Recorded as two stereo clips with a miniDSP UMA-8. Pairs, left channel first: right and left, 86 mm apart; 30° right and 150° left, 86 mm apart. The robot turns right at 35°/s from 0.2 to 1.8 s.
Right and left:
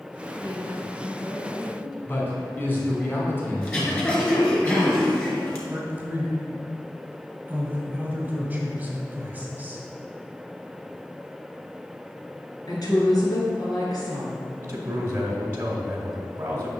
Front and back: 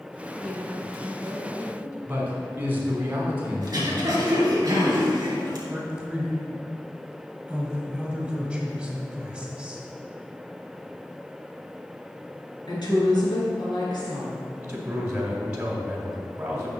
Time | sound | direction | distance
0.4 | a woman speaking | 120° right | 1.8 m
2.1 | a man speaking | 150° right | 2.5 m
3.6 | throat clearing | 165° right | 2.5 m
5.7 | a man speaking | 95° left | 1.3 m
12.7 | a woman speaking | 55° right | 3 m
14.6 | a man speaking | 90° left | 1.1 m